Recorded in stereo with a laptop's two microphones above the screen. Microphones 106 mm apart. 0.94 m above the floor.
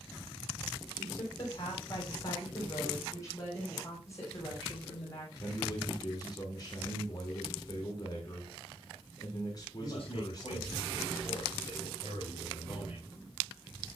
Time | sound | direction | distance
1.0 | a woman speaking | 40° left (ahead or behind) | 3.5 m
5.3 | a man speaking | 40° left (ahead or behind) | 3 m
9.8 | a man speaking | 60° left (ahead or behind) | 4.5 m